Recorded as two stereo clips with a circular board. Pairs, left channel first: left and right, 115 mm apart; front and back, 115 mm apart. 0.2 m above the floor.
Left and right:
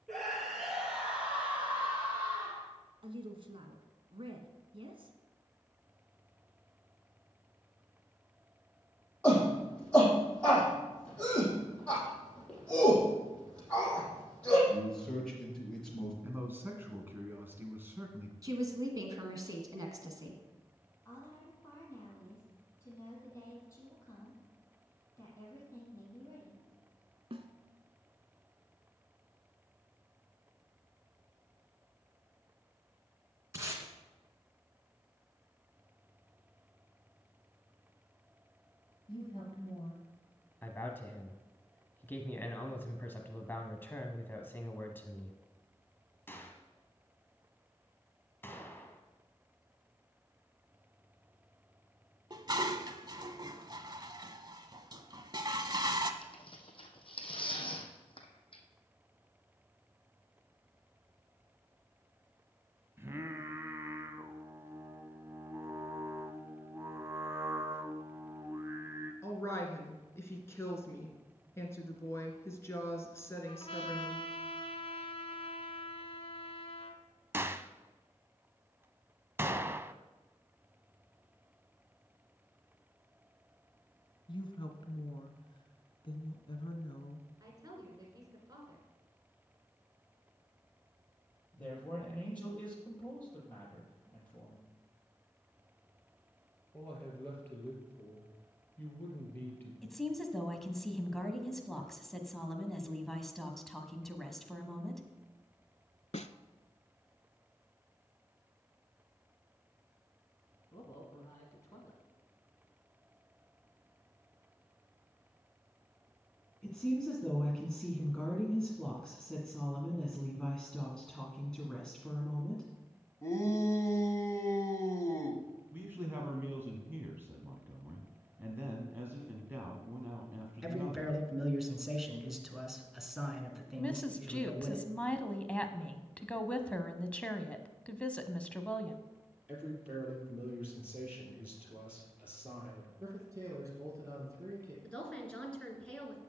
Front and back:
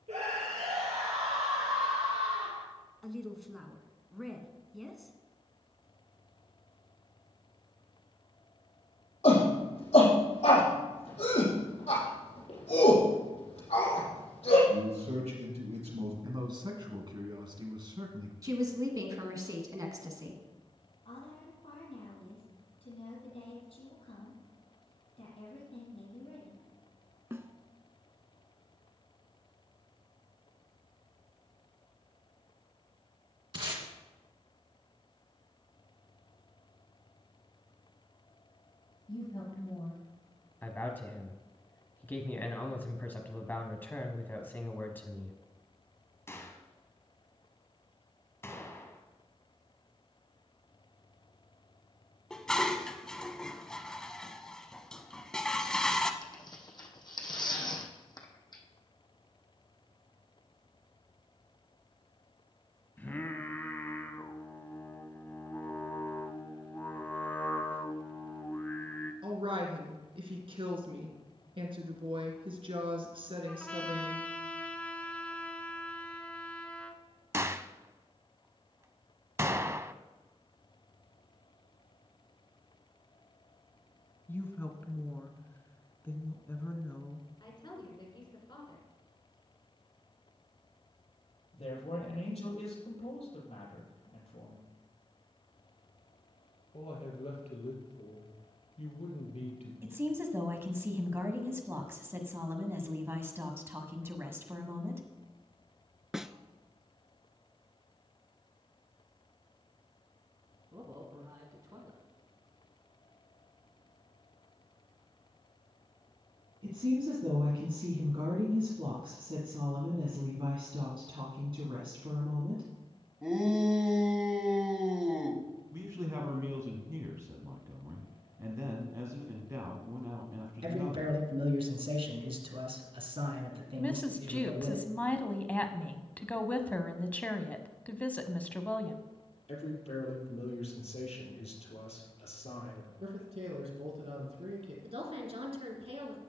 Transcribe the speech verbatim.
A little flower. Red, yes? We'll search into its most... The most sexual curiosity was certainly... She was leaping from her seat in ecstasy. All I require now is to know the day that you will come, that everything may be ready. You've helped more. I bowed to him. He gave me an almost imperceptible bow in return without saying a word to me. I'll ride him if he kills me, answered the boy, his jaws setting stubbornly. You've helped more than you'll ever know. I tell you that he's the father. Therefore, an angel is composed of matter and form. All I had left to live for, you wouldn't need to... It seems as though I can see him guarding his flocks, said Solomon as Levi stopped talking to rest for a moment. Robo arrived at twilight. It seems as though I can see him guarding his flocks, said Solomon as Levi stopped talking to rest for a moment. We usually have our meals in here, said Montgomery, and then, as if in doubt, went out after the Every others. Barely familiar sensation is to us a sign of the thing. Missus Jukes is mightily at me to go with her in the chariot to visit Mister William. Every barely familiar sensation is to us a sign. Griffith Taylor's bolted on three occasions. Adolpha and John turned pale with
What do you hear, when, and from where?
0.1 s a scream: 175° left, 3.5 m; by 2.7 s 160° right, 5 m
3.0 s a woman speaking: 90° right, 1.7 m
9.2 s a shout: 10° left, 6.5 m
14.7 s a man speaking: 175° left, 4.5 m
16.2 s a man speaking: 155° right, 2.5 m
18.4 s a woman speaking: 135° right, 2 m
21.1 s a woman speaking: 25° left, 7 m
27.3 s a snare drum: 115° right, 0.9 m
33.5 s tape being pulled: 150° right, 2.5 m
39.1 s a woman speaking: 40° left, 4 m
40.6 s a man speaking: 45° left, 1.0 m
46.3 s a gunshot: 40° left, 1.4 m
52.3 s dishes clattering: 80° right, 0.9 m
56.2 s tearing paper: 50° left, 1.7 m
63.0 s singing: 50° right, 0.9 m
69.2 s a woman speaking: 155° left, 2.5 m
73.5 s a trumpet: 75° left, 1.1 m
77.3 s a gunshot: 140° right, 0.5 m
84.3 s a woman speaking: 65° left, 1.7 m
87.4 s a woman speaking: 40° right, 2.5 m
91.5 s a man speaking: 10° left, 5.5 m
96.7 s a man speaking: 15° left, 4 m
99.8 s a woman speaking: 175° left, 1.4 m
106.1 s a snare drum: 95° left, 0.6 m
110.7 s a man speaking: 135° left, 1.5 m
116.6 s a woman speaking: 170° left, 1.9 m
123.2 s a shout: 105° left, 1.5 m
125.7 s a man speaking: 145° right, 1.4 m
130.6 s a man speaking: 175° right, 2 m
133.8 s a woman speaking: 35° left, 1.0 m
139.5 s a man speaking: 15° right, 4 m
143.0 s a man speaking: 155° right, 5.5 m
144.8 s a woman speaking: 170° left, 2.5 m